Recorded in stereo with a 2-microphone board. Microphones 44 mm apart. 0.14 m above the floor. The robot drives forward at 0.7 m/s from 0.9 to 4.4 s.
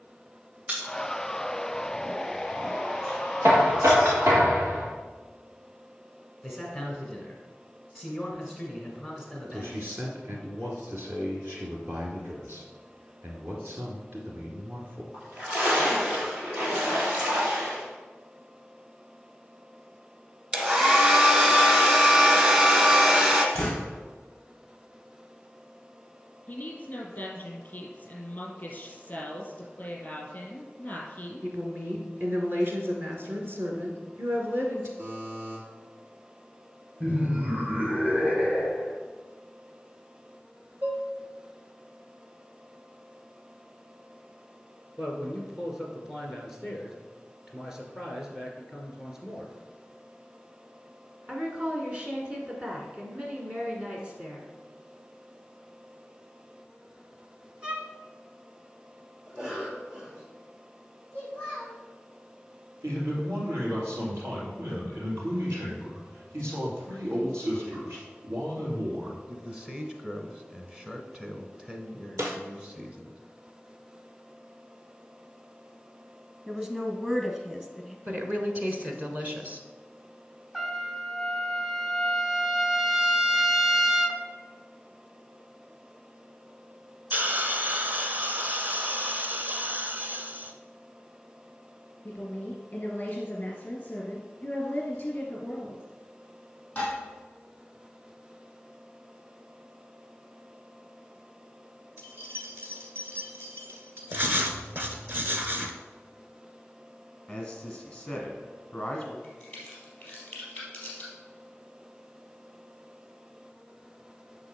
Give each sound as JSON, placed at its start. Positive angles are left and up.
{"t": 0.7, "sound": "a pop", "side_deg": -35, "distance_m": 3.5}
{"t": 3.4, "sound": "knocking", "side_deg": -70, "distance_m": 2.5}
{"t": 6.4, "sound": "a man speaking", "side_deg": -5, "distance_m": 1.5}
{"t": 9.5, "sound": "a man speaking", "side_deg": -55, "distance_m": 2.0}
{"t": 15.1, "sound": "a splash", "side_deg": -25, "distance_m": 3.5}
{"t": 20.5, "sound": "a hair dryer", "side_deg": -25, "distance_m": 1.3}
{"t": 23.6, "sound": "a door slam", "side_deg": 20, "distance_m": 3.0}
{"t": 26.5, "sound": "a woman speaking", "side_deg": 35, "distance_m": 2.5}
{"t": 31.4, "sound": "a woman speaking", "side_deg": -50, "distance_m": 1.9}
{"t": 35.0, "sound": "a buzzer", "side_deg": -60, "distance_m": 3.5}
{"t": 37.0, "sound": "laughter", "side_deg": -30, "distance_m": 1.8}
{"t": 40.8, "sound": "dishes clattering", "side_deg": -60, "distance_m": 2.0}
{"t": 45.0, "sound": "a man speaking", "side_deg": -10, "distance_m": 1.9}
{"t": 51.3, "sound": "a woman speaking", "side_deg": -20, "distance_m": 1.4}
{"t": 57.6, "sound": "a violin", "side_deg": -20, "distance_m": 1.0}
{"t": 59.2, "sound": "a cough", "side_deg": -10, "distance_m": 4.0}
{"t": 61.1, "sound": "a child speaking", "side_deg": 20, "distance_m": 4.0}
{"t": 62.8, "sound": "a man speaking", "side_deg": -70, "distance_m": 3.5}
{"t": 69.3, "sound": "a man speaking", "side_deg": -20, "distance_m": 1.0}
{"t": 72.2, "sound": "a snare drum", "side_deg": -70, "distance_m": 1.6}
{"t": 76.5, "sound": "a woman speaking", "side_deg": -20, "distance_m": 1.2}
{"t": 78.1, "sound": "a woman speaking", "side_deg": -35, "distance_m": 1.2}
{"t": 80.5, "sound": "a trumpet", "side_deg": -5, "distance_m": 0.8}
{"t": 87.1, "sound": "a hiss", "side_deg": -40, "distance_m": 0.7}
{"t": 92.0, "sound": "a woman speaking", "side_deg": 30, "distance_m": 3.0}
{"t": 96.8, "sound": "dishes clattering", "side_deg": 30, "distance_m": 4.5}
{"t": 102.0, "sound": "keys jangling", "side_deg": -55, "distance_m": 1.6}
{"t": 104.1, "sound": "writing", "side_deg": -45, "distance_m": 1.0}
{"t": 107.3, "sound": "a man speaking", "side_deg": 15, "distance_m": 1.8}
{"t": 109.2, "sound": "a crack", "side_deg": 20, "distance_m": 3.5}